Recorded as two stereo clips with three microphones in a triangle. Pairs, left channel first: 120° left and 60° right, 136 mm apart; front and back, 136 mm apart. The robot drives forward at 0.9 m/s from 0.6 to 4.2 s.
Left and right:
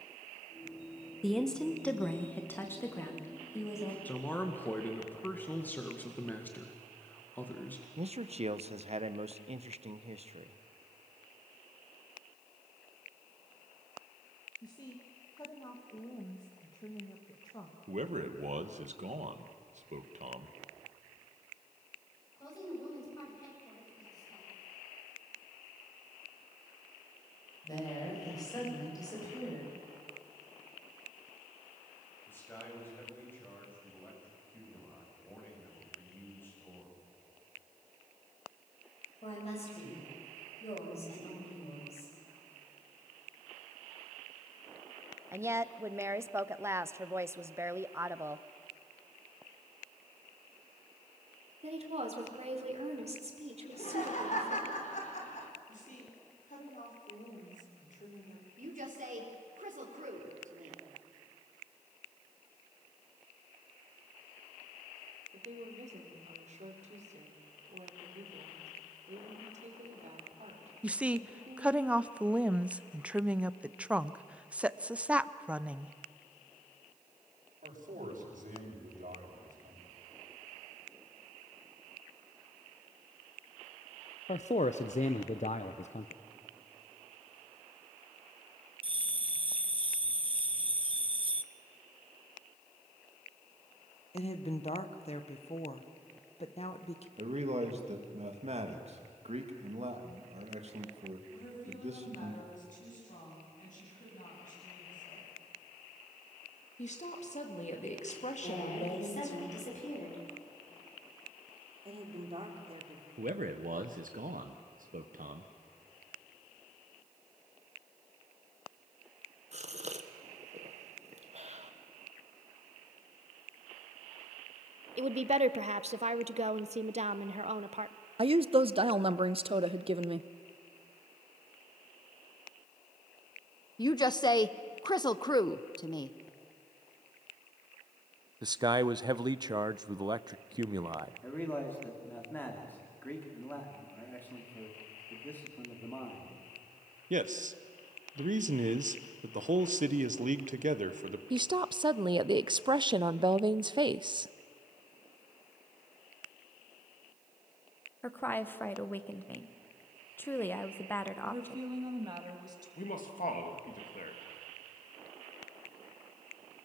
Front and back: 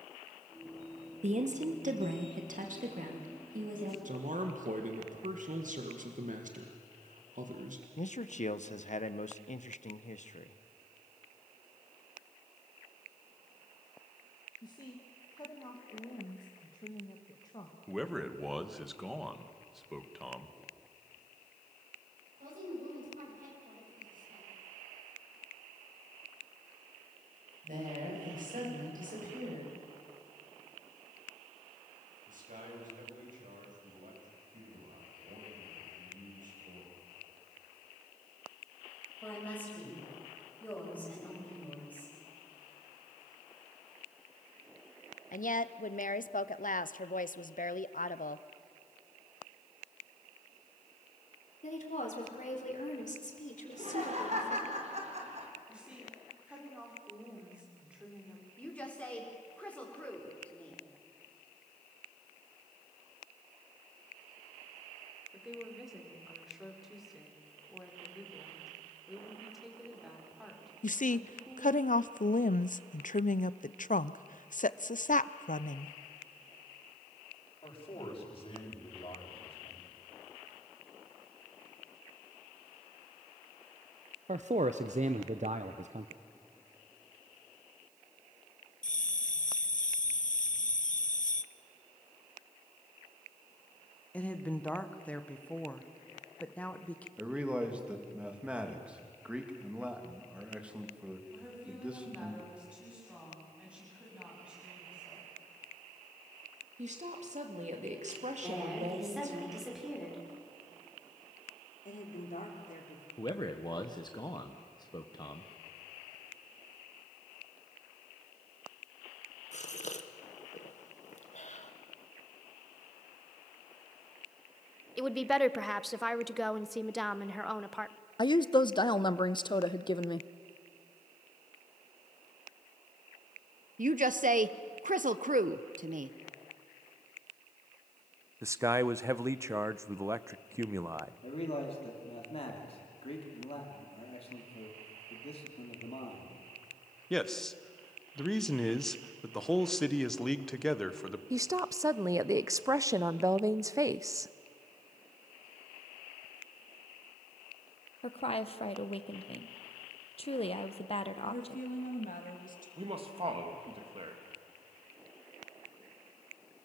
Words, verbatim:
The instant Debray had touched the ground, he was at... Some are employed in the personal service of the master. Others... Mister Shields has had a most interesting history. You see, cutting off the limbs and trimming up the trunk. Whoever it was is gone, spoke Tom. There, they suddenly disappeared. The sky was heavily charged with electric funeral, warning of the huge storm. For I must be yours and only yours. And yet, when Mary spoke at last, her voice was barely audible. Then it was with gravely earnest speech was suitable. You see, cutting off the limbs and trimming them. You just say, Crystal Crew to me. If they were visited on a Shrub Tuesday or at the weekend, they would be taken about apart. You see, cutting off the limbs and trimming up the trunk sets the sap running. Our forest was named the island. Arthurus examined the dial of his compass. It had been dark there before, but now it became... I realized that mathematics, Greek and Latin, are excellent for the discipline. You stopped suddenly at the expression and they suddenly disappeared. It had been dark there before. Whoever it was is gone, spoke Tom. It would be better, perhaps, if I were to go and see Madame in her own apartment. I used those dial numberings Tota had given me. You just say, Crystal Crew to me. The sky was heavily charged with electric cumuli. I realized that mathematics, Greek and Latin, are excellent for the discipline of the mind. Yes. The reason is that the whole city is leagued together for the... You stopped suddenly at the expression on Belvane's face. Her cry of fright awakened me. Truly, I was a battered object. Her feeling on the matter was... We must follow, he declared.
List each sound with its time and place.
1.2 s a woman speaking: 150° right, 1.1 m; by 4.0 s 170° right, 3.5 m
4.0 s a man speaking: 160° right, 1.8 m; by 7.9 s 165° right, 1.9 m
8.0 s a man speaking: 25° right, 0.9 m
14.6 s a woman speaking: 60° left, 1.8 m
17.9 s a man speaking: 90° right, 1.4 m
22.4 s a woman speaking: straight behind, 8.5 m
27.6 s a woman speaking: straight behind, 8 m
32.3 s a man speaking: 165° right, 8 m
39.2 s a woman speaking: 80° left, 9.5 m
45.3 s a woman speaking: 10° left, 0.7 m
51.6 s a woman speaking: 20° right, 4 m
53.6 s laughter: 145° left, 4.5 m
55.7 s a woman speaking: 100° left, 5.5 m
58.6 s a woman speaking: 80° right, 4.5 m
65.3 s a woman speaking: 90° right, 4 m
70.8 s a woman speaking: 20° left, 0.6 m
77.6 s a man speaking: 50° right, 7 m
84.3 s a man speaking: 150° left, 0.7 m
88.8 s a bell: 10° right, 0.6 m
94.1 s a woman speaking: 80° left, 1.5 m
97.2 s a man speaking: 100° right, 2.5 m
101.3 s a woman speaking: 100° left, 9 m
106.8 s a woman speaking: 150° left, 2.5 m
108.4 s a woman speaking: 95° left, 5.5 m
111.8 s a woman speaking: 15° right, 4 m
113.2 s a man speaking: 60° right, 1.0 m
119.5 s a gasp: 30° right, 1.2 m
125.0 s a woman speaking: 90° right, 0.7 m
128.2 s a woman speaking: 40° right, 0.7 m
133.8 s a woman speaking: straight behind, 0.7 m
138.4 s a man speaking: 115° right, 0.6 m
141.2 s a man speaking: 45° left, 4 m
147.1 s a man speaking: 85° right, 0.9 m
151.3 s a woman speaking: 115° right, 0.5 m
158.0 s a woman speaking: 45° left, 1.1 m
161.2 s a woman speaking: straight ahead, 3 m
162.8 s a man speaking: 135° left, 2.5 m